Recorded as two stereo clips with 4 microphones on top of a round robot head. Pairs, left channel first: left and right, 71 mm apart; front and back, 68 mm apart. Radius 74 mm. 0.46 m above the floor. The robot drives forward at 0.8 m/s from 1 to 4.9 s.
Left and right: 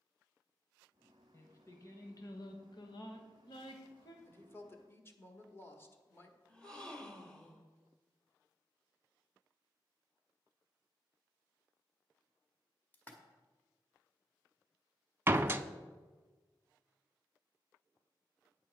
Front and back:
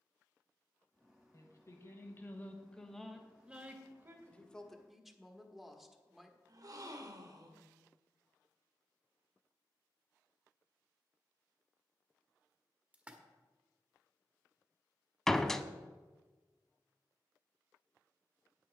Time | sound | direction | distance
1.3 | singing | 40° left | 1.8 m
4.2 | a woman speaking | 55° left | 1.3 m
6.5 | a gasp | 165° left | 1.4 m
12.9 | a splash | 135° left | 1.5 m
15.3 | a door slam | 75° right | 0.7 m